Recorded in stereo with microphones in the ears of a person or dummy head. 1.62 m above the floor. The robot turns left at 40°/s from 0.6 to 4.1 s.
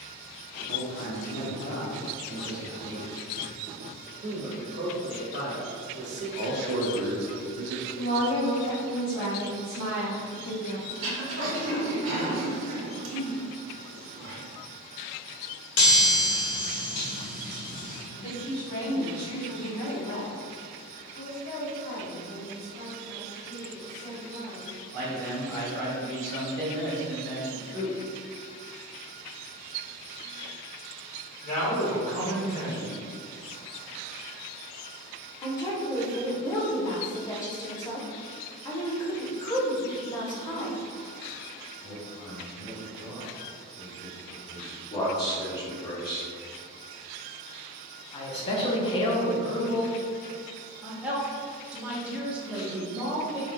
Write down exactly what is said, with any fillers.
我看今天不大，你会觉得英文appropriate dialogue with all short words. Morgan looked at me his running and smiled. It keeps raining, the street will be very wet. It was very tired when they started to do so well. Like them, I try to read some ten minutes and finish the truth. Now we will come in attention. I'm trying to believe that it will be nice if that just turns out. I mean, it couldn't, it couldn't be that high. Lots of attention, Grace. I especially hail the approval. Uh, Elf, my dearest lady, long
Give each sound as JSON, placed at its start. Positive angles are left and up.
{"t": 0.7, "sound": "a man speaking", "azimuth_deg": 65, "distance_m": 1.0}
{"t": 4.1, "sound": "a man speaking", "side_deg": -40, "distance_m": 1.2}
{"t": 6.4, "sound": "a man speaking", "side_deg": -60, "distance_m": 0.5}
{"t": 8.0, "sound": "a woman speaking", "side_deg": 70, "distance_m": 1.1}
{"t": 10.9, "sound": "throat clearing", "side_deg": -75, "distance_m": 1.1}
{"t": 15.8, "sound": "a chime", "side_deg": 60, "distance_m": 0.5}
{"t": 18.1, "sound": "a woman speaking", "side_deg": 30, "distance_m": 1.1}
{"t": 21.1, "sound": "a woman speaking", "side_deg": 50, "distance_m": 1.3}
{"t": 24.9, "sound": "a man speaking", "side_deg": -65, "distance_m": 1.3}
{"t": 31.4, "sound": "a man speaking", "side_deg": 40, "distance_m": 1.6}
{"t": 35.4, "sound": "a woman speaking", "side_deg": 20, "distance_m": 0.7}
{"t": 41.8, "sound": "a man speaking", "side_deg": 35, "distance_m": 1.9}
{"t": 44.9, "sound": "a man speaking", "side_deg": 25, "distance_m": 0.7}
{"t": 48.1, "sound": "a man speaking", "side_deg": 30, "distance_m": 0.6}
{"t": 50.8, "sound": "a woman speaking", "side_deg": -10, "distance_m": 0.7}